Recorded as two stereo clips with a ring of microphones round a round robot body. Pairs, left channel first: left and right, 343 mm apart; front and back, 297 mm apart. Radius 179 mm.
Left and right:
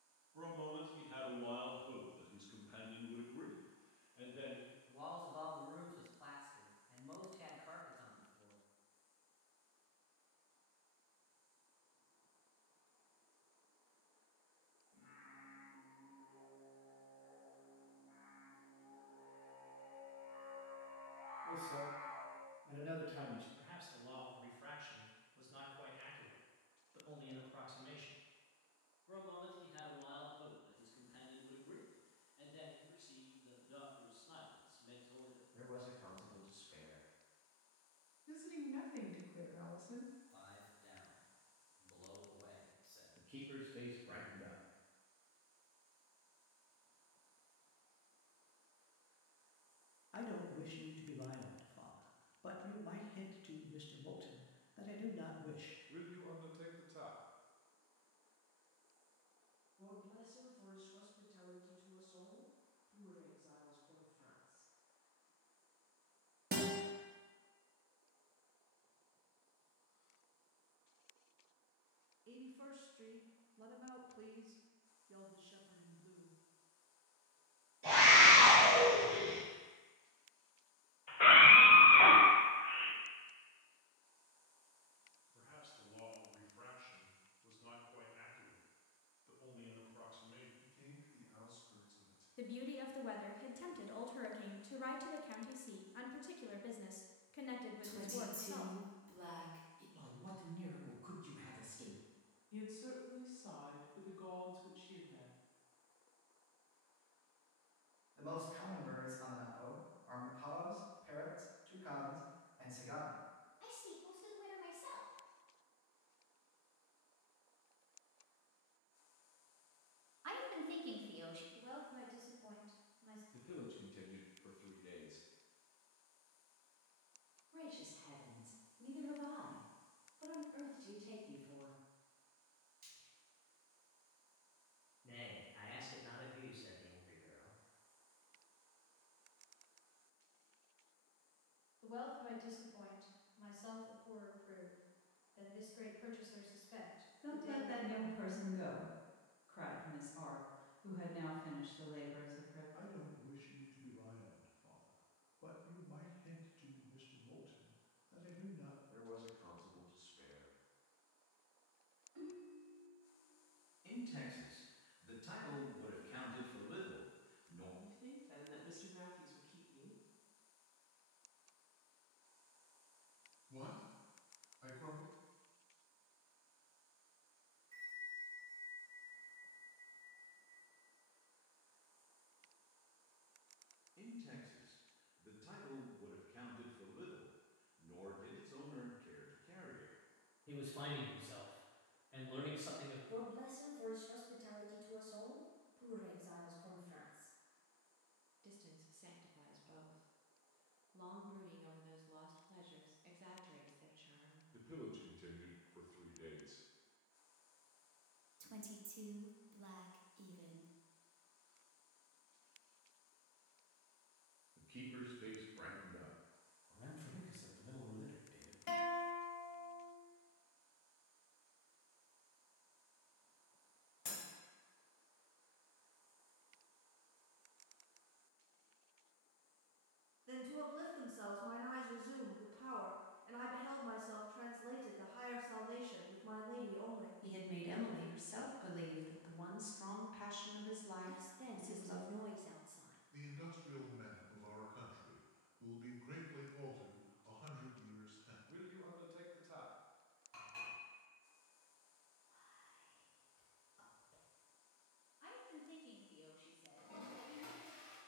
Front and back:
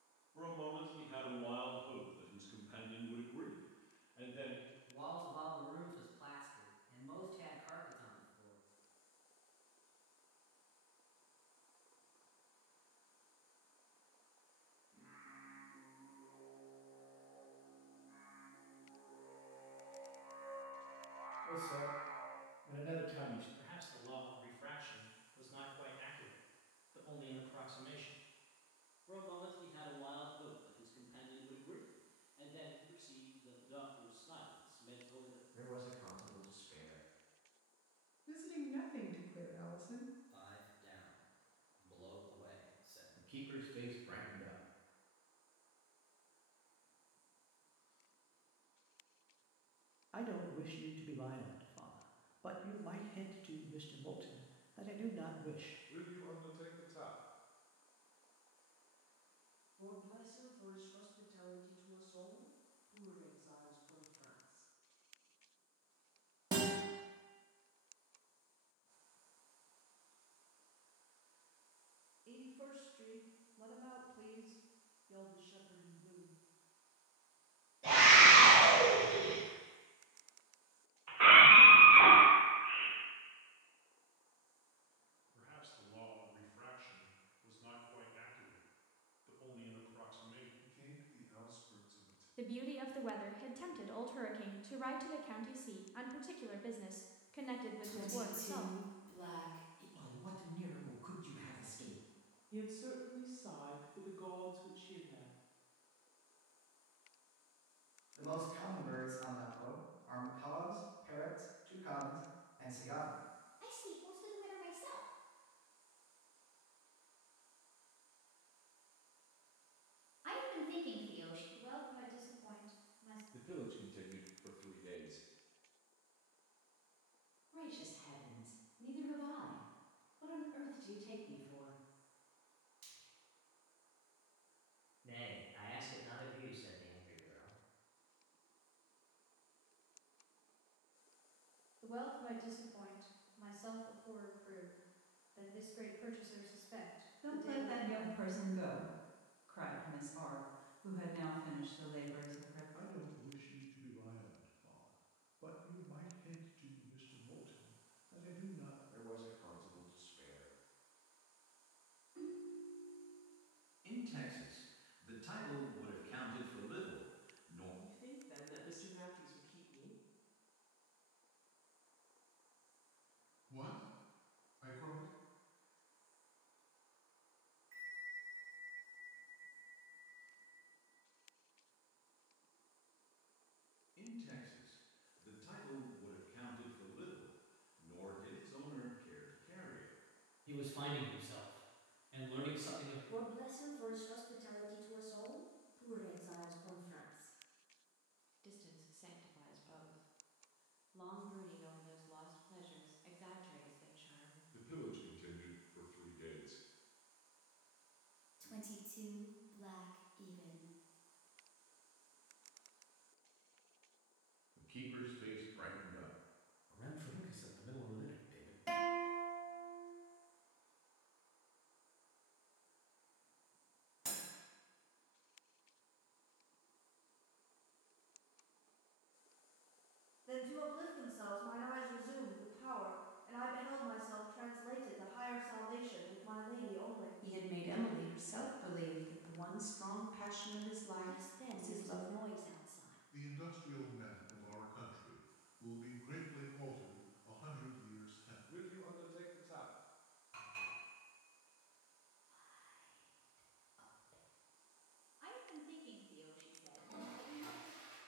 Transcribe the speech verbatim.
For a moment he had a wild hope that his companion would agree, and then... The walls of all the rooms was plastered, and most had carpets on the floor. Also, at another time, perhaps the law of refraction was not quite accurate, but only an approximation. For a moment he had a wild hope that his companion would agree, and then he perceived that the doctor's silence meant toward it. There was a comfortable despair. Visiting nothing, declared Allison. Five down. Blow away, said. The keeper's face brightened up. I don't wish you to be violent, Father, but you might hint to Mister Bolton that I do not wish. Will you undertake the task? For blessing for his hospitality to us all, who were exiles from France. eighty-first Street, let him out, please, yelled the shepherd in blue. Perhaps the law of refraction was not quite accurate, but only an approximation. Came to the outskirts of it. The beauty of the weather had tempted Old Hurricane to ride to the county seat on particular business connected with his work itself. Black. On what miracle could you have escaped? He had certainly sighed for the gods which he had met. The most common birds on Napo are macaws, parrots, toucans, and sagana. I sleep most of the winter myself. I've been thinking, Theo. Well, I disappoint myself. The pillage continued for three days. Gracious heavens, neither have I. What on earth do you take me for? Nay, I ask it not of you, said the angry girl. Well could I disappoint, myself a poorer crew, than this great purchaser suspect. Don't let that young person go, cried Miss Arp, who had now finished the labors of her. I don't wish you to be violent, Father, but you might hint to Mister Bolton that I do not. There was a constable despair. In Texas, the title would have counted for little, nor... You think then that Mister Matthews would keep me? What? I cried. In Texas, the title would have counted for little, nor did its owner care to carry it. He was finding himself and learning something of... Or bless him for his hospitality to us all, who were exiles from France. Distance sanctifies both. Long brooding over those lost pleasures exaggerates their charm. The pillage continued for three days. Twenty-two, black, even. The keeper's face brightened up. Well, that drink is at the middle of the night, David. Then to uplift themselves mine eyes resumed with power, and I beheld myself translated to higher salvation with my lady only. He had made Emily herself believe that the one strong passion of his life then is his love noise outside. The industrial men of our country will be greatly altered a hundred years hence. Will you undertake the task? I've been thinking, Theo, she said.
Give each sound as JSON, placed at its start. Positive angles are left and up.
{"t": 0.3, "sound": "a man speaking", "azimuth_deg": -110, "distance_m": 1.4}
{"t": 4.9, "sound": "a man speaking", "azimuth_deg": -175, "distance_m": 1.6}
{"t": 14.9, "sound": "singing", "azimuth_deg": 95, "distance_m": 1.1}
{"t": 21.4, "sound": "a man speaking", "azimuth_deg": -50, "distance_m": 1.5}
{"t": 23.6, "sound": "a man speaking", "azimuth_deg": -135, "distance_m": 1.1}
{"t": 29.1, "sound": "a man speaking", "azimuth_deg": 75, "distance_m": 1.4}
{"t": 35.5, "sound": "a man speaking", "azimuth_deg": -175, "distance_m": 1.8}
{"t": 38.3, "sound": "a woman speaking", "azimuth_deg": 70, "distance_m": 1.2}
{"t": 40.3, "sound": "a man speaking", "azimuth_deg": 110, "distance_m": 1.7}
{"t": 43.2, "sound": "a man speaking", "azimuth_deg": -155, "distance_m": 0.7}
{"t": 50.1, "sound": "a man speaking", "azimuth_deg": 95, "distance_m": 0.7}
{"t": 55.9, "sound": "a man speaking", "azimuth_deg": -70, "distance_m": 0.6}
{"t": 59.8, "sound": "a woman speaking", "azimuth_deg": -170, "distance_m": 1.4}
{"t": 66.5, "sound": "a guitar", "azimuth_deg": -120, "distance_m": 0.7}
{"t": 72.3, "sound": "a woman speaking", "azimuth_deg": -130, "distance_m": 0.6}
{"t": 77.8, "sound": "a scream", "azimuth_deg": -105, "distance_m": 1.3}
{"t": 81.1, "sound": "a scream", "azimuth_deg": 155, "distance_m": 1.9}
{"t": 85.3, "sound": "a man speaking", "azimuth_deg": 140, "distance_m": 1.2}
{"t": 90.6, "sound": "a man speaking", "azimuth_deg": 95, "distance_m": 1.6}
{"t": 92.4, "sound": "a woman speaking", "azimuth_deg": 85, "distance_m": 0.5}
{"t": 97.8, "sound": "a woman speaking", "azimuth_deg": -65, "distance_m": 1.2}
{"t": 100.0, "sound": "a man speaking", "azimuth_deg": -135, "distance_m": 1.1}
{"t": 102.5, "sound": "a woman speaking", "azimuth_deg": 100, "distance_m": 1.1}
{"t": 108.2, "sound": "a man speaking", "azimuth_deg": -140, "distance_m": 1.8}
{"t": 113.6, "sound": "a woman speaking", "azimuth_deg": 100, "distance_m": 0.8}
{"t": 120.2, "sound": "a woman speaking", "azimuth_deg": -120, "distance_m": 0.6}
{"t": 121.5, "sound": "a woman speaking", "azimuth_deg": -145, "distance_m": 1.0}
{"t": 123.3, "sound": "a man speaking", "azimuth_deg": 105, "distance_m": 0.6}
{"t": 127.5, "sound": "a woman speaking", "azimuth_deg": -60, "distance_m": 1.3}
{"t": 132.8, "sound": "frying", "azimuth_deg": -155, "distance_m": 0.8}
{"t": 135.0, "sound": "a man speaking", "azimuth_deg": 145, "distance_m": 1.1}
{"t": 141.8, "sound": "a woman speaking", "azimuth_deg": 100, "distance_m": 1.4}
{"t": 147.2, "sound": "a woman speaking", "azimuth_deg": 150, "distance_m": 1.2}
{"t": 152.7, "sound": "a man speaking", "azimuth_deg": 135, "distance_m": 0.8}
{"t": 158.9, "sound": "a man speaking", "azimuth_deg": -145, "distance_m": 1.4}
{"t": 162.2, "sound": "a ringtone", "azimuth_deg": -105, "distance_m": 1.2}
{"t": 163.8, "sound": "a man speaking", "azimuth_deg": 165, "distance_m": 1.9}
{"t": 167.8, "sound": "a woman speaking", "azimuth_deg": -20, "distance_m": 1.0}
{"t": 173.5, "sound": "a man speaking", "azimuth_deg": -125, "distance_m": 1.6}
{"t": 177.7, "sound": "a bell", "azimuth_deg": -160, "distance_m": 0.7}
{"t": 184.0, "sound": "a man speaking", "azimuth_deg": -15, "distance_m": 0.6}
{"t": 190.5, "sound": "a man speaking", "azimuth_deg": 175, "distance_m": 1.6}
{"t": 193.1, "sound": "a woman speaking", "azimuth_deg": -35, "distance_m": 1.1}
{"t": 198.4, "sound": "a woman speaking", "azimuth_deg": -90, "distance_m": 0.6}
{"t": 204.5, "sound": "a man speaking", "azimuth_deg": -20, "distance_m": 0.7}
{"t": 208.4, "sound": "a woman speaking", "azimuth_deg": -90, "distance_m": 0.6}
{"t": 214.6, "sound": "a man speaking", "azimuth_deg": -145, "distance_m": 0.8}
{"t": 216.7, "sound": "a man speaking", "azimuth_deg": 25, "distance_m": 0.8}
{"t": 218.7, "sound": "a guitar", "azimuth_deg": 90, "distance_m": 0.7}
{"t": 224.1, "sound": "breaking glass", "azimuth_deg": 90, "distance_m": 1.3}
{"t": 230.3, "sound": "a woman speaking", "azimuth_deg": -100, "distance_m": 0.5}
{"t": 237.2, "sound": "a woman speaking", "azimuth_deg": 80, "distance_m": 1.2}
{"t": 241.1, "sound": "a woman speaking", "azimuth_deg": -135, "distance_m": 0.5}
{"t": 243.1, "sound": "a man speaking", "azimuth_deg": -40, "distance_m": 0.9}
{"t": 248.5, "sound": "a man speaking", "azimuth_deg": -105, "distance_m": 0.8}
{"t": 250.3, "sound": "dishes clattering", "azimuth_deg": -120, "distance_m": 1.5}
{"t": 252.3, "sound": "whispering", "azimuth_deg": 75, "distance_m": 1.1}
{"t": 255.2, "sound": "a woman speaking", "azimuth_deg": 150, "distance_m": 1.6}
{"t": 256.8, "sound": "a toilet flushing", "azimuth_deg": 125, "distance_m": 1.9}